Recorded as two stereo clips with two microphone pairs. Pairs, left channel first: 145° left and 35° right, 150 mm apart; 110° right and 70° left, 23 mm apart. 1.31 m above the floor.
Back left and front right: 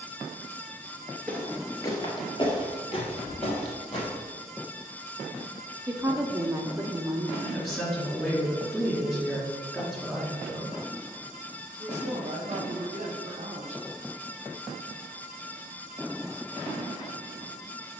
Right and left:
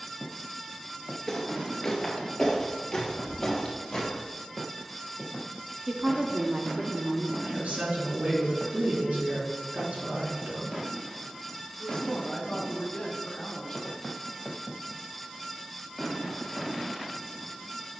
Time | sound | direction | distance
1.3 | footsteps | 150° right | 1.3 m
3.2 | a thud | 160° left | 1.9 m
5.9 | a woman speaking | 30° left | 0.8 m
7.4 | a woman speaking | 60° left | 2.5 m
11.8 | a woman speaking | 65° right | 1.1 m